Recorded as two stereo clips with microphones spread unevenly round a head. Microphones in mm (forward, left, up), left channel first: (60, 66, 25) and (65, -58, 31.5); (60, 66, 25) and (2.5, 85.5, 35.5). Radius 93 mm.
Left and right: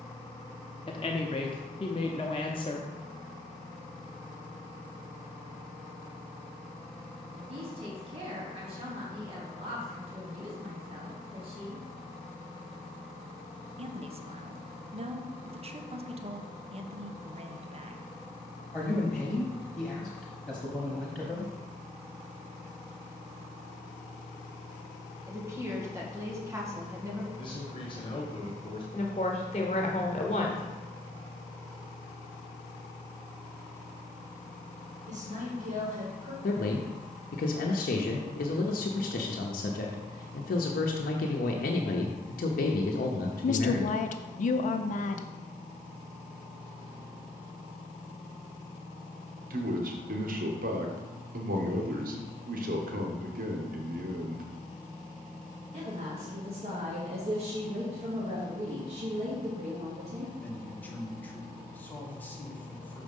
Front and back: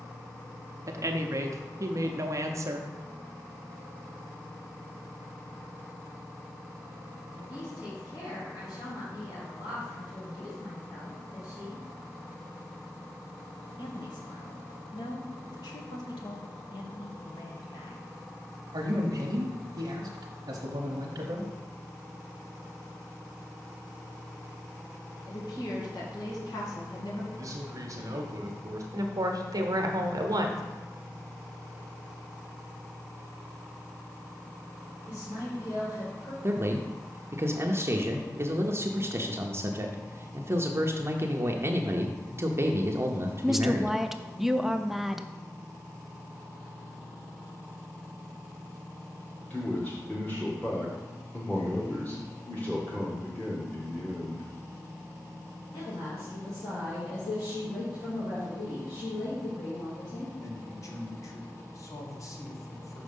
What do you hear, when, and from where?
0.9 s a woman speaking: 155° left, 0.6 m
7.3 s a woman speaking: 45° right, 3 m
13.8 s a woman speaking: 55° right, 0.9 m
18.7 s a man speaking: straight behind, 0.8 m
25.3 s a woman speaking: 20° right, 2 m
27.4 s a man speaking: 160° left, 1.0 m
28.9 s a woman speaking: 145° left, 0.9 m
35.1 s a woman speaking: 65° right, 2 m
36.4 s a man speaking: 115° left, 0.7 m
43.4 s a woman speaking: 75° left, 0.6 m
49.5 s a man speaking: 95° right, 1.1 m
55.7 s a woman speaking: 55° right, 1.6 m
60.4 s a man speaking: 15° left, 1.8 m